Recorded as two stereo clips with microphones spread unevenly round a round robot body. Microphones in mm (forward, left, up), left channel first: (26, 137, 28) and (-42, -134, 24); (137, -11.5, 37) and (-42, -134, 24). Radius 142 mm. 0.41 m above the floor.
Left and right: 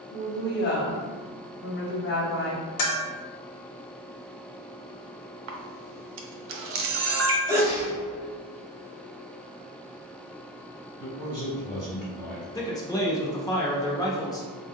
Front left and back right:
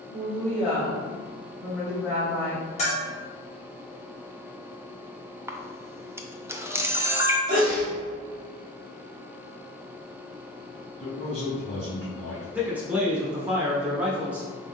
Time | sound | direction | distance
0.1 | a woman speaking | 125° left | 1.7 m
2.8 | a bell | 100° left | 0.7 m
5.5 | a camera shutter | 70° right | 0.6 m
7.5 | a sneeze | straight behind | 1.6 m
11.0 | a man speaking | 120° left | 2.0 m
12.6 | a man speaking | 140° left | 0.8 m